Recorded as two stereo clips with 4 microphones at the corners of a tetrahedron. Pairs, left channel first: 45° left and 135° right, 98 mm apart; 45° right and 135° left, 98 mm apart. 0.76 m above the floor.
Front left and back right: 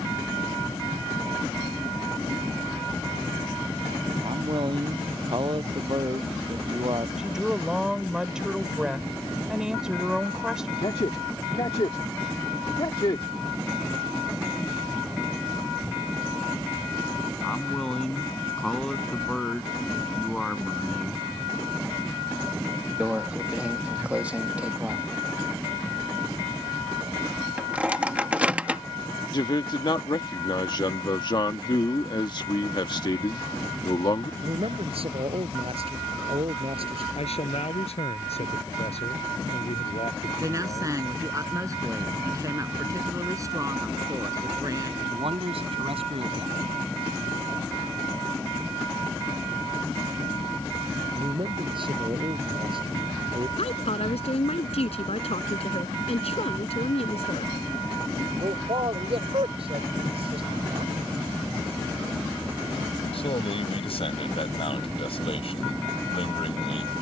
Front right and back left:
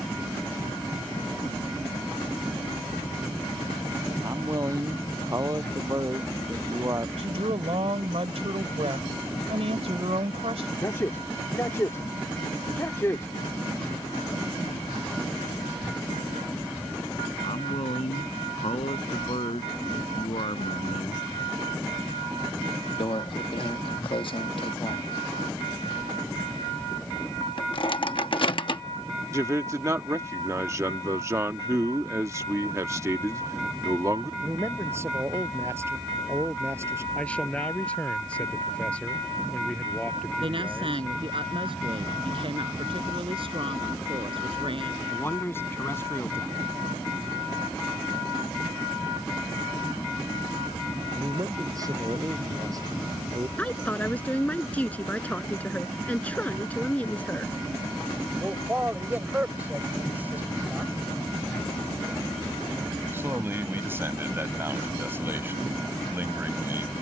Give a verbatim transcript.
I'm willing. Call it the bird that you watch. She drew a long mud turtle breath and answered her own question. Catch it! Catch it! Catch it! I'm willing. Call it the bird that you are, mermaid. Door opening and closing. Take one. Javert did not recognize Jean Valjean, who, as we have stated, no longer... In remembrance of our old master, our old master's... I shall now return, said the professor, when we had walked a few They now yards. sang with the utmost glee, and came out particularly strong on the chorus, which ran, The Wonders of Terrestrial Death. In remembrance of our old master, our... I thought I was doing my duty by talking to her, and trying to amuse her. You'll fall and get hurt, said Sister Clark. Slowly we descended that mount of desolation, lingeringly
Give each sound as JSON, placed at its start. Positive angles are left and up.
{"t": 4.2, "sound": "a man speaking", "azimuth_deg": -170}
{"t": 7.2, "sound": "a woman speaking", "azimuth_deg": 140}
{"t": 10.8, "sound": "a man speaking", "azimuth_deg": 15}
{"t": 17.4, "sound": "a man speaking", "azimuth_deg": -40}
{"t": 23.0, "sound": "a microwave", "azimuth_deg": -60}
{"t": 29.3, "sound": "a man speaking", "azimuth_deg": 80}
{"t": 34.4, "sound": "a man speaking", "azimuth_deg": -160}
{"t": 37.1, "sound": "a man speaking", "azimuth_deg": 35}
{"t": 40.4, "sound": "a woman speaking", "azimuth_deg": 165}
{"t": 45.1, "sound": "a man speaking", "azimuth_deg": -115}
{"t": 51.1, "sound": "a man speaking", "azimuth_deg": -170}
{"t": 53.6, "sound": "a woman speaking", "azimuth_deg": 30}
{"t": 58.4, "sound": "a man speaking", "azimuth_deg": -155}
{"t": 63.1, "sound": "a man speaking", "azimuth_deg": 65}